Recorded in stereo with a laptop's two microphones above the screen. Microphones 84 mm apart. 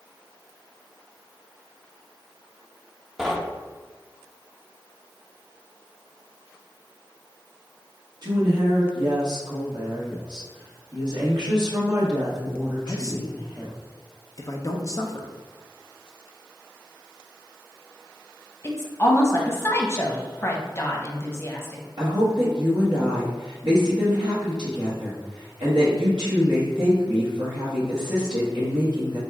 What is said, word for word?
To inherit, yes, Colbert, yes. He is anxious for my death in order to see him. If I don't suffer. It's almost like a sideshow, cried Dot, enthusiastic. I hope that you and I may see them happy together, and that you too may thank me for having assisted in making them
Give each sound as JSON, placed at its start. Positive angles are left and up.
{"t": 3.2, "sound": "knocking", "side_deg": -5, "distance_m": 0.6}
{"t": 8.2, "sound": "a woman speaking", "side_deg": -55, "distance_m": 1.5}
{"t": 12.9, "sound": "a man speaking", "side_deg": 40, "distance_m": 0.5}
{"t": 18.6, "sound": "a woman speaking", "side_deg": 30, "distance_m": 1.0}
{"t": 22.0, "sound": "a woman speaking", "side_deg": -50, "distance_m": 1.3}